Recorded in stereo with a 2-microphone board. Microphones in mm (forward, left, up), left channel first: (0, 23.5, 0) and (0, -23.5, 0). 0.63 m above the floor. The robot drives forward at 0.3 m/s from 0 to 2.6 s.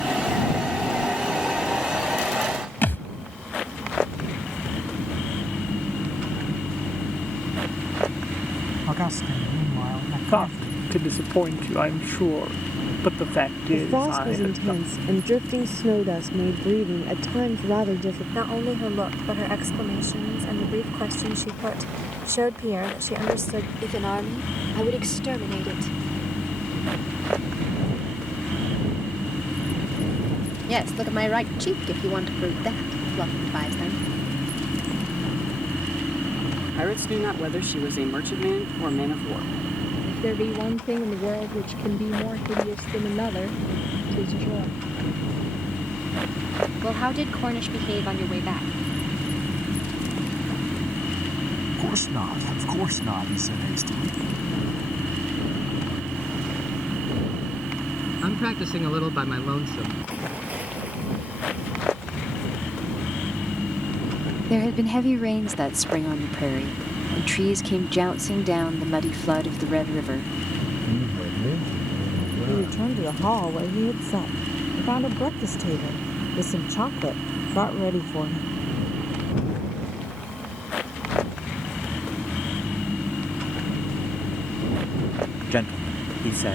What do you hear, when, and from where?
2.8 s a thud: 45° left (ahead or behind)
8.9 s a man speaking: 75° right (ahead or behind)
10.3 s a woman speaking: 40° left (ahead or behind)
13.7 s a woman speaking: 70° right (ahead or behind)
18.4 s a woman speaking: 65° right (ahead or behind)
23.8 s a woman speaking: 15° left (ahead or behind)
30.7 s a woman speaking: 5° left (ahead or behind)
36.8 s a man speaking: 40° right (ahead or behind)
40.1 s a woman speaking: 30° left (ahead or behind)
46.8 s a woman speaking: 20° right (ahead or behind)
51.8 s a man speaking: 65° right (ahead or behind)
58.2 s a man speaking: 20° right (ahead or behind)
60.0 s a splash: 30° right (ahead or behind)
64.5 s a woman speaking: 5° right (ahead or behind)
70.7 s a man speaking: 70° right (ahead or behind)
72.5 s a woman speaking: 75° left (ahead or behind)
85.5 s a man speaking: 40° left (ahead or behind)